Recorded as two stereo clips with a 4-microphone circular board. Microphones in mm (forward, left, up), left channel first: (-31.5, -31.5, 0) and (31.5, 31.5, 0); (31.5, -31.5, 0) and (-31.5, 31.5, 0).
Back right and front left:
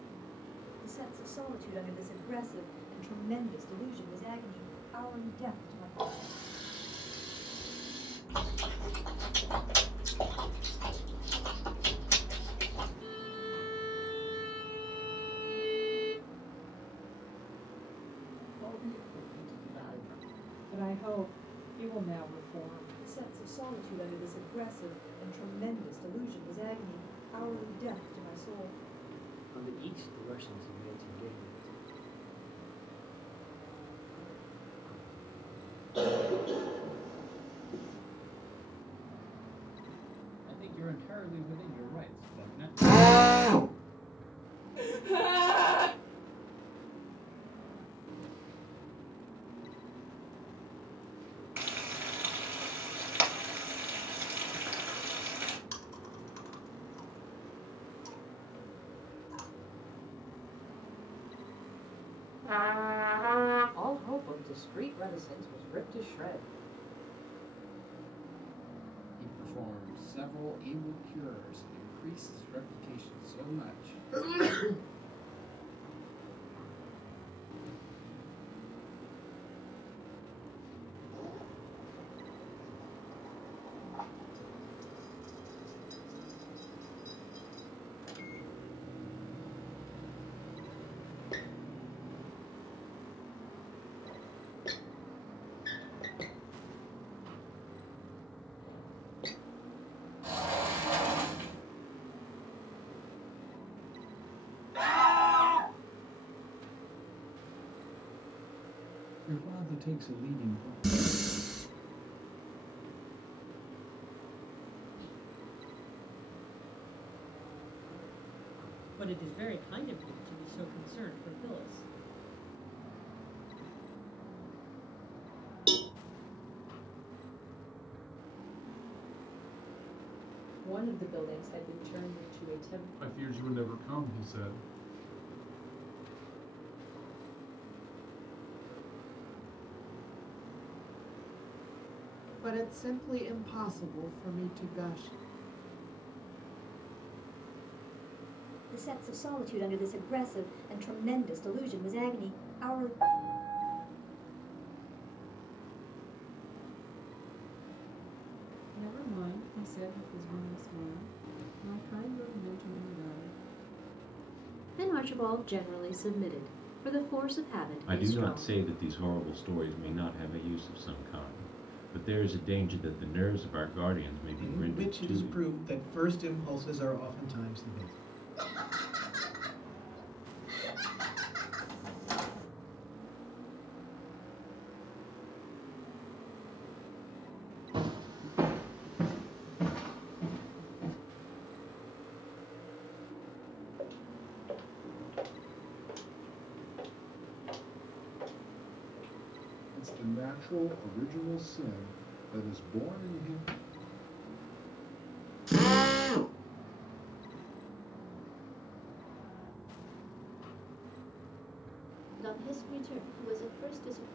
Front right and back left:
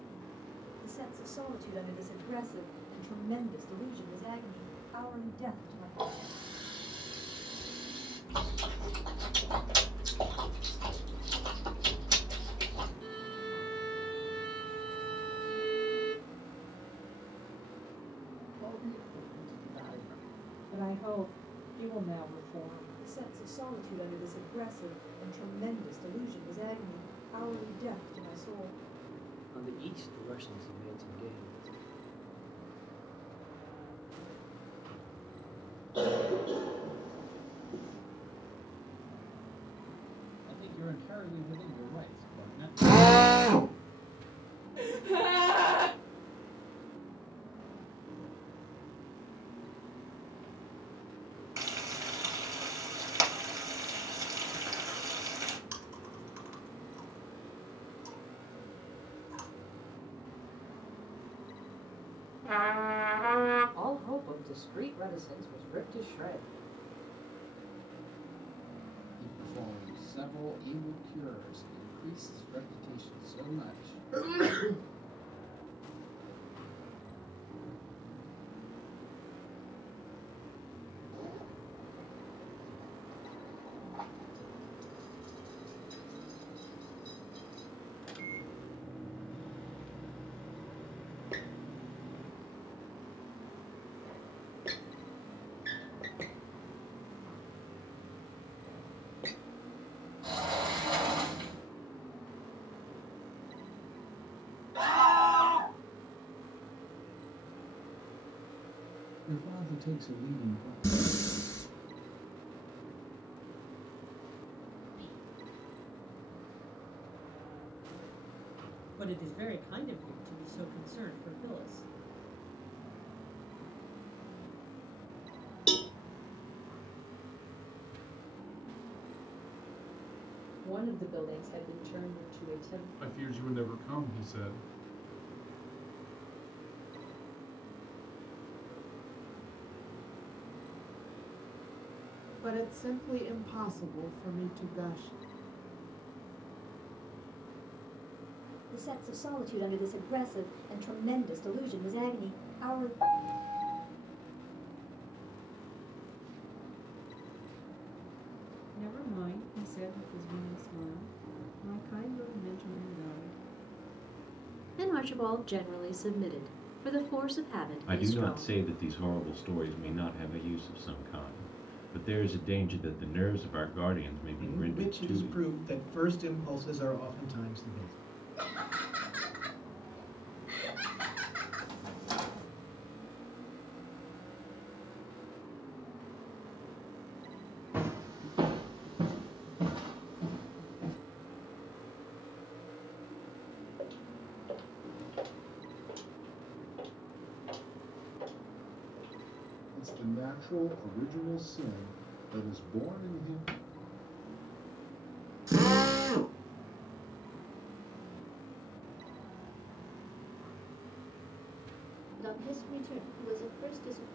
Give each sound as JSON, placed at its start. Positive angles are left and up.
{"t": 0.8, "sound": "a woman speaking", "azimuth_deg": 80, "distance_m": 1.3}
{"t": 6.0, "sound": "a running tap", "azimuth_deg": 135, "distance_m": 2.5}
{"t": 8.3, "sound": "chewing", "azimuth_deg": 165, "distance_m": 2.5}
{"t": 13.0, "sound": "a violin", "azimuth_deg": 145, "distance_m": 1.2}
{"t": 18.6, "sound": "a man speaking", "azimuth_deg": 135, "distance_m": 3.0}
{"t": 20.7, "sound": "a woman speaking", "azimuth_deg": 155, "distance_m": 1.9}
{"t": 23.0, "sound": "a woman speaking", "azimuth_deg": 165, "distance_m": 2.5}
{"t": 29.5, "sound": "a man speaking", "azimuth_deg": -135, "distance_m": 1.1}
{"t": 35.9, "sound": "a cough", "azimuth_deg": 140, "distance_m": 2.5}
{"t": 40.5, "sound": "a man speaking", "azimuth_deg": 110, "distance_m": 1.7}
{"t": 42.8, "sound": "a drill", "azimuth_deg": 165, "distance_m": 3.5}
{"t": 44.8, "sound": "a gasp", "azimuth_deg": 175, "distance_m": 1.4}
{"t": 51.6, "sound": "frying", "azimuth_deg": 110, "distance_m": 1.8}
{"t": 55.7, "sound": "chewing", "azimuth_deg": 180, "distance_m": 1.7}
{"t": 62.5, "sound": "a trumpet", "azimuth_deg": 45, "distance_m": 1.6}
{"t": 63.8, "sound": "a man speaking", "azimuth_deg": 145, "distance_m": 4.0}
{"t": 69.2, "sound": "a man speaking", "azimuth_deg": 125, "distance_m": 2.5}
{"t": 74.1, "sound": "a sneeze", "azimuth_deg": 165, "distance_m": 1.4}
{"t": 81.1, "sound": "a zipper", "azimuth_deg": 165, "distance_m": 4.0}
{"t": 88.0, "sound": "a microwave", "azimuth_deg": -120, "distance_m": 1.0}
{"t": 91.3, "sound": "a squeak", "azimuth_deg": -175, "distance_m": 1.2}
{"t": 96.2, "sound": "a squeak", "azimuth_deg": -160, "distance_m": 0.6}
{"t": 100.2, "sound": "a sliding door", "azimuth_deg": 115, "distance_m": 1.5}
{"t": 104.8, "sound": "a scream", "azimuth_deg": 125, "distance_m": 2.5}
{"t": 109.3, "sound": "a man speaking", "azimuth_deg": 120, "distance_m": 2.0}
{"t": 110.8, "sound": "breathing", "azimuth_deg": -40, "distance_m": 0.8}
{"t": 115.0, "sound": "whispering", "azimuth_deg": 45, "distance_m": 1.7}
{"t": 119.0, "sound": "a woman speaking", "azimuth_deg": 160, "distance_m": 1.3}
{"t": 125.7, "sound": "a cowbell", "azimuth_deg": 35, "distance_m": 0.7}
{"t": 130.6, "sound": "a woman speaking", "azimuth_deg": 165, "distance_m": 2.5}
{"t": 133.0, "sound": "a man speaking", "azimuth_deg": 60, "distance_m": 1.6}
{"t": 142.4, "sound": "a woman speaking", "azimuth_deg": 145, "distance_m": 1.4}
{"t": 148.7, "sound": "a woman speaking", "azimuth_deg": 135, "distance_m": 2.5}
{"t": 153.0, "sound": "a piano", "azimuth_deg": 160, "distance_m": 3.0}
{"t": 158.8, "sound": "a woman speaking", "azimuth_deg": 45, "distance_m": 1.7}
{"t": 164.8, "sound": "a woman speaking", "azimuth_deg": -135, "distance_m": 1.1}
{"t": 167.9, "sound": "a man speaking", "azimuth_deg": 5, "distance_m": 1.4}
{"t": 174.4, "sound": "a man speaking", "azimuth_deg": -85, "distance_m": 1.2}
{"t": 178.4, "sound": "laughter", "azimuth_deg": 80, "distance_m": 1.5}
{"t": 181.6, "sound": "a crack", "azimuth_deg": 160, "distance_m": 3.5}
{"t": 187.7, "sound": "footsteps", "azimuth_deg": 65, "distance_m": 0.7}
{"t": 193.8, "sound": "footsteps", "azimuth_deg": 105, "distance_m": 1.0}
{"t": 199.8, "sound": "a man speaking", "azimuth_deg": 135, "distance_m": 3.0}
{"t": 203.5, "sound": "a cupboard door", "azimuth_deg": -130, "distance_m": 1.4}
{"t": 205.5, "sound": "a drill", "azimuth_deg": 140, "distance_m": 0.8}
{"t": 212.2, "sound": "a woman speaking", "azimuth_deg": 145, "distance_m": 1.8}